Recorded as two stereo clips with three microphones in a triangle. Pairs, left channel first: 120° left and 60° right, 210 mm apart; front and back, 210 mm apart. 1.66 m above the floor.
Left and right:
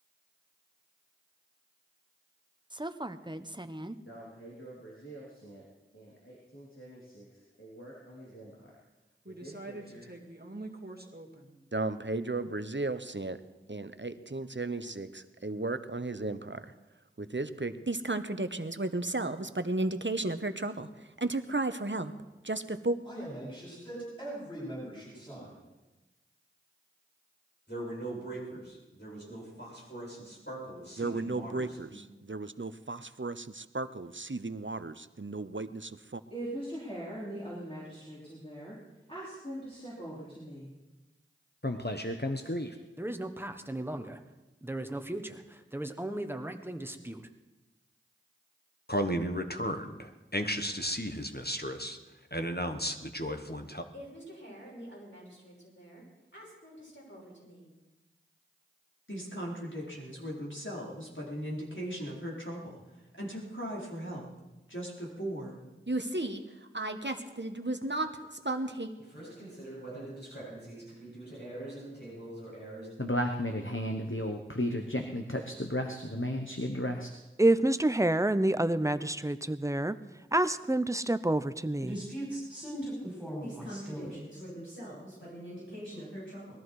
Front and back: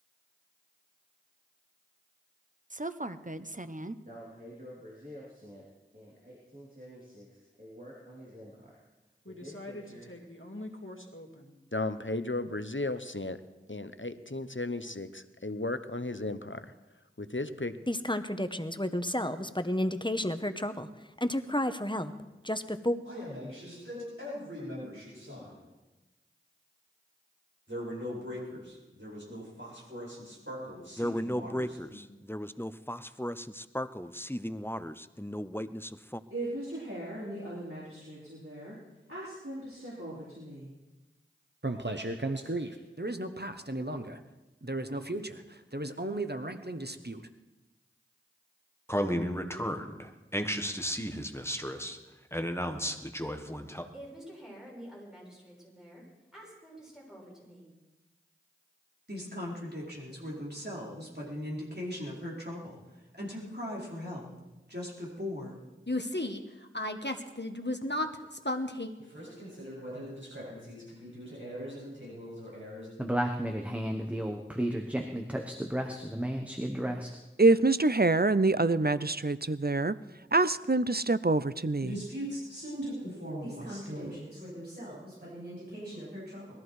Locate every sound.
2.7 s a woman speaking: 125° right, 0.8 m
4.0 s a man speaking: 135° left, 3 m
9.2 s a woman speaking: 20° right, 2 m
11.7 s a man speaking: 25° right, 0.8 m
17.9 s a woman speaking: 65° right, 0.9 m
23.1 s a man speaking: 175° right, 9.5 m
27.7 s a man speaking: 155° left, 8.5 m
31.0 s a man speaking: 80° right, 0.6 m
36.3 s a woman speaking: 175° right, 4 m
41.6 s a man speaking: 155° left, 0.8 m
43.0 s a man speaking: 140° right, 1.1 m
48.9 s a man speaking: 75° left, 1.3 m
53.9 s a woman speaking: 95° left, 6.5 m
59.1 s a woman speaking: 145° left, 4.5 m
65.9 s a woman speaking: 30° right, 1.1 m
69.0 s a man speaking: 155° left, 8 m
73.0 s a man speaking: 95° left, 1.1 m
77.4 s a woman speaking: 135° right, 0.5 m
81.8 s a woman speaking: 155° right, 5.5 m
83.4 s a woman speaking: 140° left, 8 m